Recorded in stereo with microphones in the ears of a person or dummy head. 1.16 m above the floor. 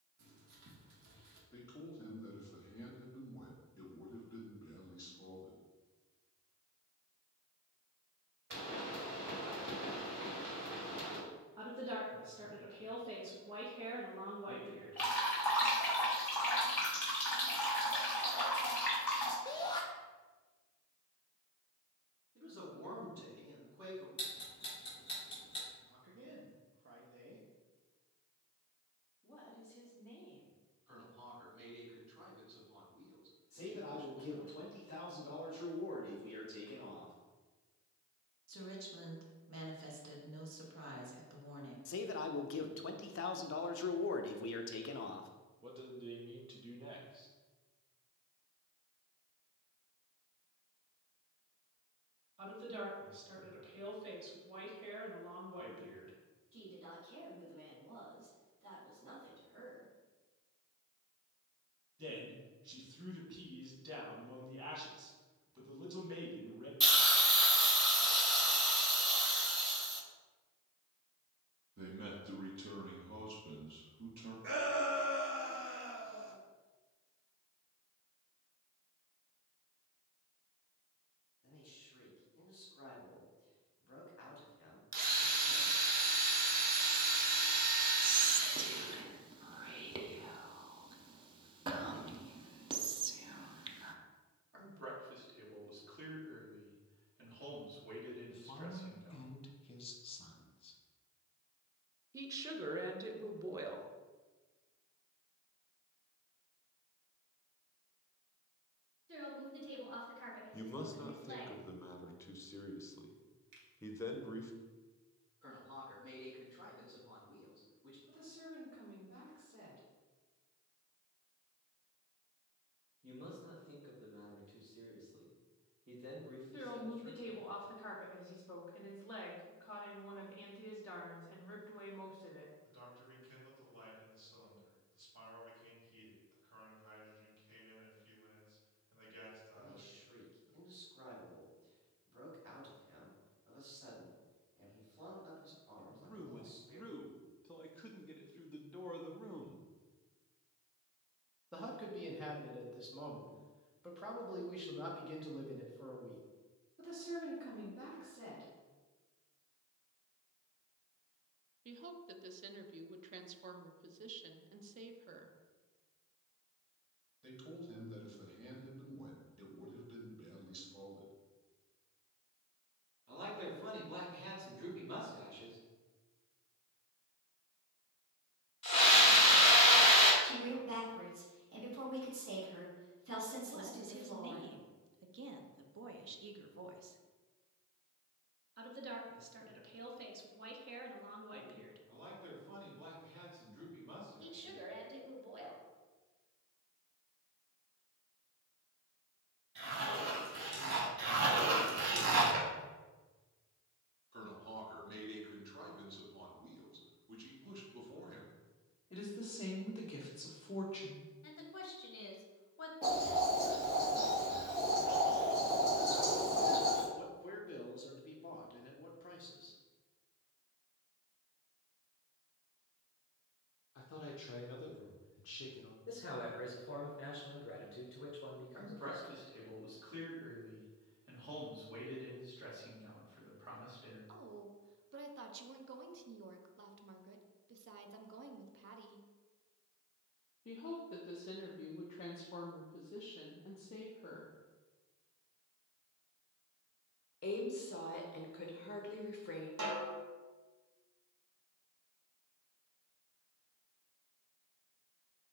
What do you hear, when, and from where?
0.2 s writing: 70° right (ahead or behind), 1.2 m
1.5 s a man speaking: 20° left (ahead or behind), 1.4 m
8.5 s a pop: 65° right (ahead or behind), 2 m
11.6 s a woman speaking: 25° right (ahead or behind), 1.0 m
15.0 s dripping: 10° left (ahead or behind), 1.1 m
19.4 s a shout: 25° left (ahead or behind), 0.5 m
22.4 s a man speaking: 65° right (ahead or behind), 1.8 m
24.2 s ticking: 35° left (ahead or behind), 1.1 m
25.8 s a man speaking: 70° right (ahead or behind), 0.9 m
29.2 s a woman speaking: 15° left (ahead or behind), 1.6 m
30.9 s a man speaking: 35° right (ahead or behind), 2 m
33.5 s a man speaking: 50° left (ahead or behind), 1.3 m
38.5 s a woman speaking: 80° right, 1.3 m
41.9 s a man speaking: 70° left (ahead or behind), 0.5 m
45.6 s a man speaking: 25° right (ahead or behind), 0.6 m
52.4 s a woman speaking: 35° right (ahead or behind), 1.7 m
56.5 s a woman speaking: 85° right, 2 m
62.0 s a man speaking: 25° right (ahead or behind), 1.7 m
66.8 s a hiss: centre (ahead or behind), 0.7 m
71.8 s a man speaking: 55° right (ahead or behind), 0.7 m
74.4 s a shout: 55° right (ahead or behind), 0.7 m
81.4 s a man speaking: 55° left (ahead or behind), 1.5 m
84.9 s a drill: 35° right (ahead or behind), 0.5 m
88.0 s whispering: 25° right (ahead or behind), 0.6 m
94.5 s a man speaking: 60° right (ahead or behind), 1.5 m
98.3 s a woman speaking: 30° left (ahead or behind), 0.8 m
102.1 s a woman speaking: 20° right (ahead or behind), 0.7 m
109.1 s a woman speaking: 75° right (ahead or behind), 2 m
110.5 s a man speaking: 15° left (ahead or behind), 0.6 m
113.5 s a finger snap: 65° right (ahead or behind), 1.6 m
115.4 s a man speaking: 25° right (ahead or behind), 1.6 m
118.1 s a woman speaking: 50° right (ahead or behind), 1.8 m
123.0 s a man speaking: 35° right (ahead or behind), 1.2 m
126.5 s a woman speaking: 10° left (ahead or behind), 1.5 m
132.6 s a man speaking: 70° right (ahead or behind), 2 m
139.6 s a man speaking: 40° right (ahead or behind), 2 m
145.8 s a man speaking: 5° left (ahead or behind), 0.6 m
151.5 s a man speaking: centre (ahead or behind), 1.1 m
156.8 s a woman speaking: 65° right (ahead or behind), 1.8 m
161.7 s a woman speaking: 45° right (ahead or behind), 0.6 m
167.2 s a man speaking: 35° right (ahead or behind), 1.6 m
173.1 s a man speaking: 55° right (ahead or behind), 1.4 m
178.6 s a scream: 35° left (ahead or behind), 1.5 m
180.2 s a woman speaking: 80° right, 1.6 m
183.4 s a woman speaking: 70° right (ahead or behind), 0.8 m
188.6 s a woman speaking: 55° right (ahead or behind), 0.8 m
191.9 s a man speaking: 60° right (ahead or behind), 1.4 m
194.2 s a woman speaking: 40° right (ahead or behind), 2.0 m
199.6 s a zipper: 60° right (ahead or behind), 1.0 m
201.0 s a zipper: 65° right (ahead or behind), 1.1 m
204.1 s a man speaking: 50° right (ahead or behind), 1.1 m
208.9 s a woman speaking: 35° left (ahead or behind), 0.9 m
211.2 s a woman speaking: 65° left (ahead or behind), 0.9 m
212.8 s boiling: 15° right (ahead or behind), 1.8 m
216.9 s a man speaking: 35° left (ahead or behind), 0.6 m
223.8 s a man speaking: 75° left (ahead or behind), 0.6 m
225.9 s a man speaking: 60° left (ahead or behind), 0.8 m
228.5 s a man speaking: 20° right (ahead or behind), 1.8 m
234.1 s a woman speaking: 65° right (ahead or behind), 0.7 m
240.4 s a woman speaking: 45° left (ahead or behind), 0.5 m
247.2 s a woman speaking: 55° left (ahead or behind), 0.9 m
249.6 s a snare drum: 80° right, 1.5 m